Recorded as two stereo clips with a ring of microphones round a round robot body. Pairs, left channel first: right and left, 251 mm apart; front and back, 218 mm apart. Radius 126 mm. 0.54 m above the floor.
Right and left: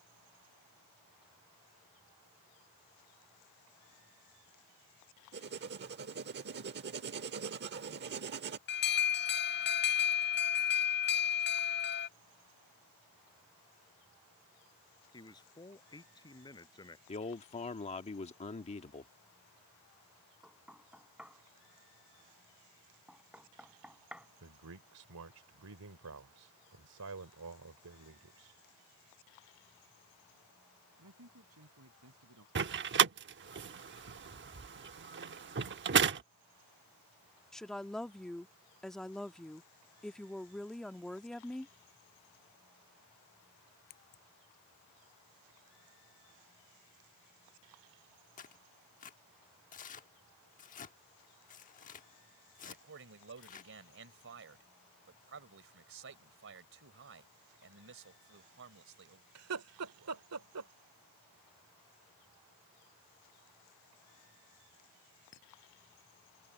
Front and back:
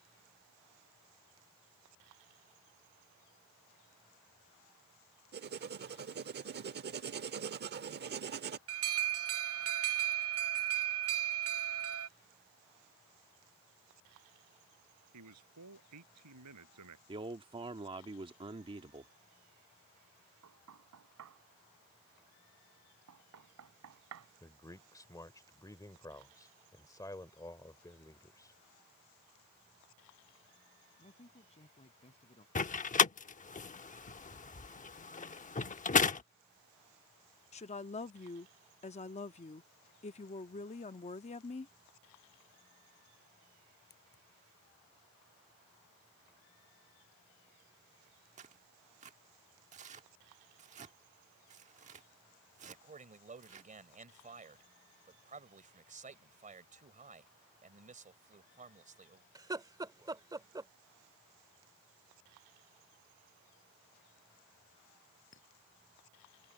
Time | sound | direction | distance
5.3 | writing | 140° left | ?
8.7 | an alarm | 140° right | ?
15.1 | a man speaking | 165° right | ?
17.1 | a man speaking | 130° right | ?
20.4 | knocking | 175° left | ?
24.4 | a man speaking | 75° left | ?
31.0 | a man speaking | 60° left | ?
32.5 | a door slam | 50° left | ?
37.5 | a woman speaking | 5° right | ?
43.9 | scissors | 75° right | ?
48.4 | tearing paper | 135° right | ?
52.6 | a man speaking | 130° left | ?
59.4 | laughter | 110° left | ?
65.3 | a clink | 45° right | ?